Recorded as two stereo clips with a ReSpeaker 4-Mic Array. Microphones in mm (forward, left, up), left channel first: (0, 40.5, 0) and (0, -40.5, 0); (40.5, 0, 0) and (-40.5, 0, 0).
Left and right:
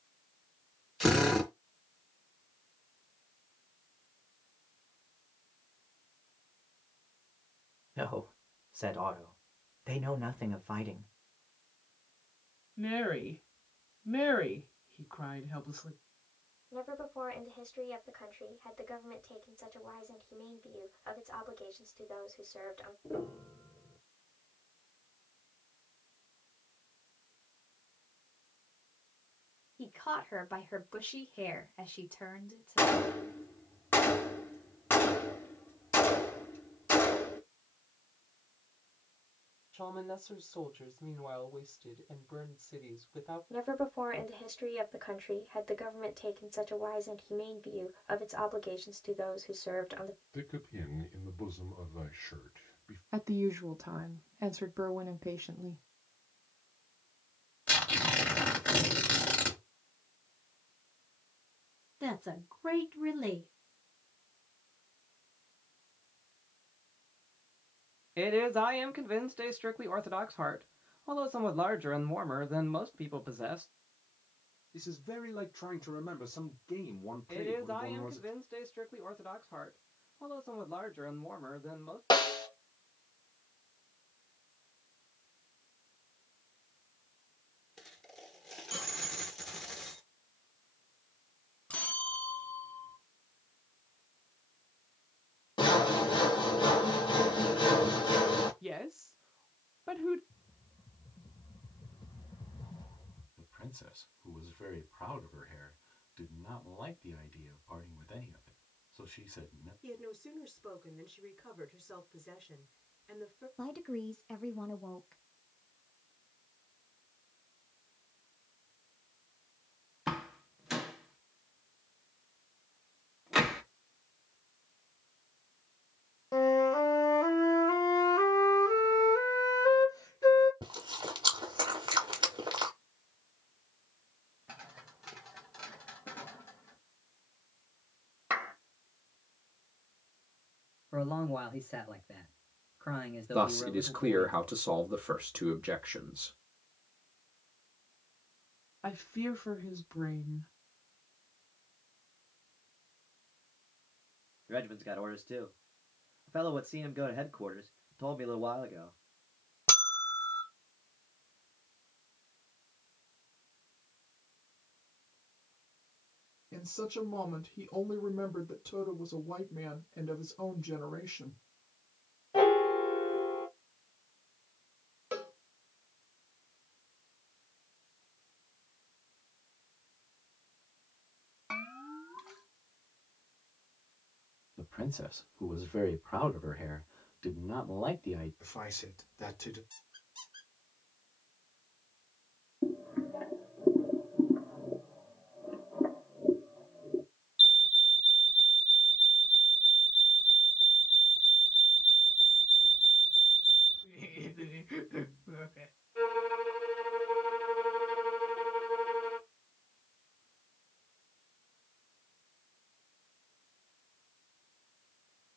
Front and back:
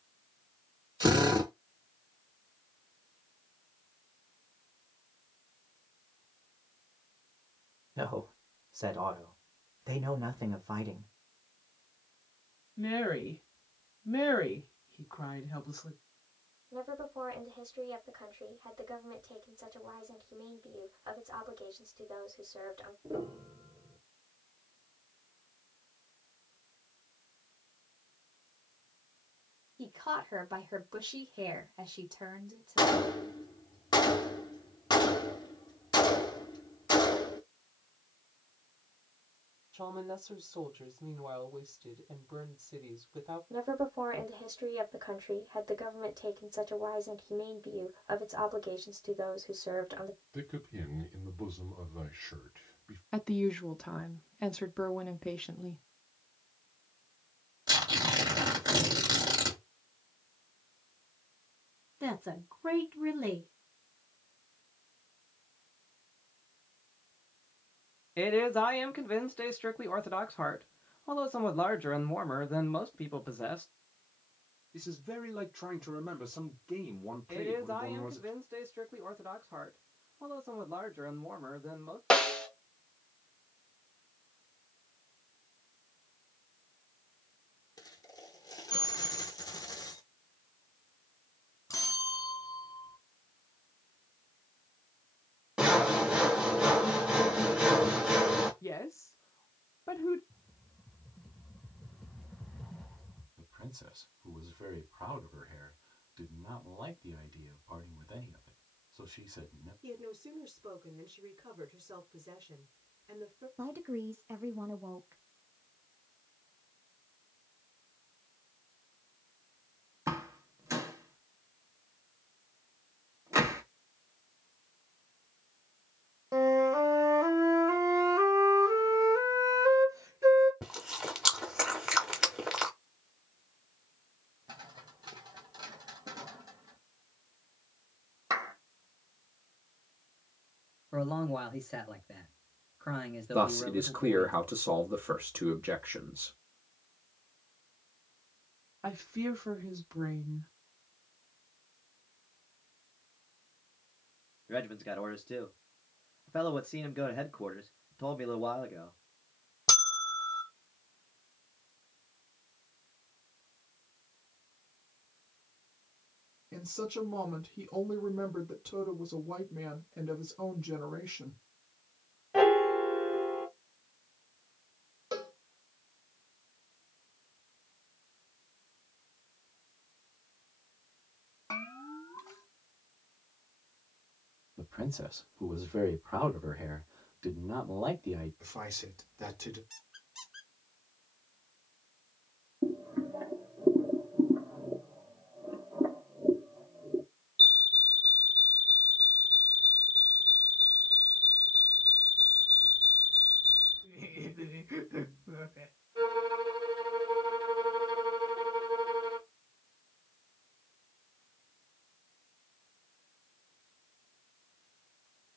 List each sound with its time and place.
1.0 s a drill: 175° right, 2.0 m
8.0 s a man speaking: 160° right, 1.1 m
12.8 s a woman speaking: 25° left, 1.3 m
16.7 s a woman speaking: 170° left, 2 m
23.0 s a piano: 150° left, 2 m
29.8 s a woman speaking: 160° left, 1.6 m
32.8 s a gunshot: 30° left, 0.8 m
39.7 s a woman speaking: 165° left, 2 m
43.5 s a woman speaking: 175° left, 1.7 m
50.3 s a man speaking: 120° left, 1.9 m
53.1 s a woman speaking: 75° right, 0.7 m
57.7 s tearing paper: 160° left, 2.5 m
62.0 s a woman speaking: 140° right, 1.1 m
68.2 s a man speaking: 45° right, 0.8 m
74.7 s a man speaking: 95° left, 1.0 m
77.3 s a man speaking: 150° left, 1.2 m
82.1 s a snare drum: 80° left, 0.9 m
87.8 s a dropped coin: 10° left, 0.7 m
91.7 s a bell: 20° left, 0.5 m
95.6 s sawing: 100° left, 0.9 m
98.6 s a woman speaking: 10° right, 0.7 m
100.3 s a rattle: 85° left, 0.9 m
103.4 s a man speaking: 160° left, 2.5 m
109.8 s a woman speaking: 175° left, 2 m
113.6 s a woman speaking: 170° left, 0.9 m
120.1 s a door slam: 170° right, 0.8 m
126.3 s a flute: 130° left, 0.7 m
130.6 s chewing: 95° right, 0.8 m
134.5 s footsteps: 160° right, 1.3 m; by 136.8 s 135° left, 1.2 m
138.3 s a clap: 150° right, 1.2 m
140.9 s a man speaking: 75° left, 1.1 m
143.3 s a man speaking: 145° right, 0.8 m
148.8 s a woman speaking: 140° left, 1.6 m
154.5 s a man speaking: 60° right, 0.7 m
159.7 s a bell: 35° left, 0.9 m
166.5 s a woman speaking: 110° left, 1.7 m
172.3 s a piano: 95° left, 1.1 m
175.1 s a cowbell: 155° right, 0.9 m
181.5 s a bell: 5° right, 1.2 m
184.6 s a man speaking: 150° left, 1.5 m
188.4 s a man speaking: 135° left, 1.8 m
189.7 s a squeak: 95° right, 0.9 m
192.6 s boiling: 175° left, 1.1 m
197.4 s a fire alarm: 25° right, 1.7 m
203.8 s laughter: 165° left, 0.9 m
205.9 s a violin: 165° left, 1.7 m